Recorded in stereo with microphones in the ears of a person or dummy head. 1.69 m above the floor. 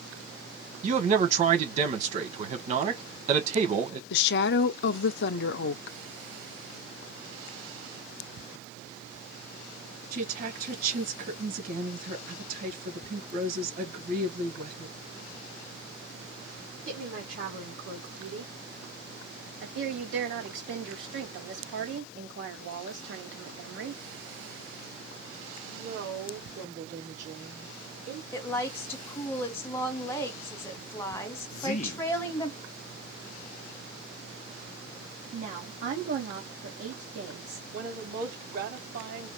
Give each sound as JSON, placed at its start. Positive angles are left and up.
{"t": 0.8, "sound": "a man speaking", "side_deg": -40, "distance_m": 1.3}
{"t": 4.1, "sound": "a woman speaking", "side_deg": 65, "distance_m": 0.5}
{"t": 10.1, "sound": "a woman speaking", "side_deg": -55, "distance_m": 2.0}
{"t": 16.9, "sound": "a woman speaking", "side_deg": -70, "distance_m": 1.6}
{"t": 19.6, "sound": "a woman speaking", "side_deg": -65, "distance_m": 1.1}
{"t": 25.7, "sound": "a woman speaking", "side_deg": -65, "distance_m": 3.0}
{"t": 28.3, "sound": "a woman speaking", "side_deg": 15, "distance_m": 1.3}
{"t": 31.5, "sound": "a man speaking", "side_deg": 45, "distance_m": 0.7}
{"t": 35.3, "sound": "a woman speaking", "side_deg": -75, "distance_m": 1.1}
{"t": 37.7, "sound": "a woman speaking", "side_deg": -60, "distance_m": 3.5}